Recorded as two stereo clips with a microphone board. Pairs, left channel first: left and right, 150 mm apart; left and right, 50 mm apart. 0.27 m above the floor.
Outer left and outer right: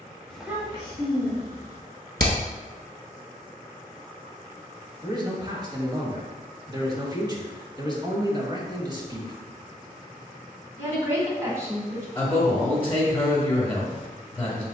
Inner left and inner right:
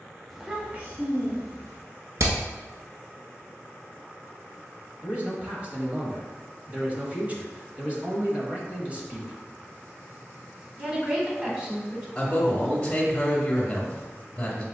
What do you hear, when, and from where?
0.3 s a child speaking: 5° left (ahead or behind), 0.8 m; by 1.8 s 55° right (ahead or behind), 2.0 m
2.2 s hammering: 85° right, 0.9 m
5.0 s a man speaking: 30° right (ahead or behind), 1.0 m
10.8 s a woman speaking: 20° right (ahead or behind), 1.4 m
12.2 s a man speaking: 15° left (ahead or behind), 0.9 m